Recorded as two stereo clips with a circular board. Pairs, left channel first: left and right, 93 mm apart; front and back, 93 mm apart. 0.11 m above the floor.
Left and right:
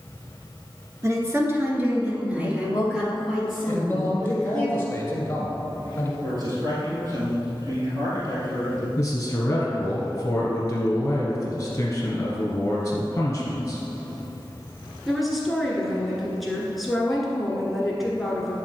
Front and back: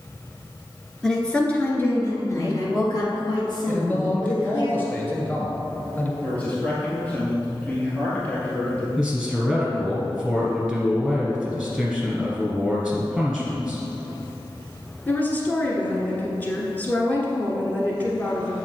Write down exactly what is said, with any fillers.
But at some time during that night, I woke up quite suddenly. It belonged to all the states in common. And there was structures and being architecture. This is heretical, for it would do away with the distinction of rewards and punishments. There was a story behind the picture, so I went home and let it drip out of me.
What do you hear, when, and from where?
1.0 s a woman speaking: 80° right, 1.4 m; by 4.7 s 5° left, 2.5 m
3.7 s a man speaking: 50° left, 1.5 m
6.2 s a man speaking: 70° right, 2.0 m
9.0 s a man speaking: 80° left, 1.4 m
15.1 s a woman speaking: 5° right, 1.3 m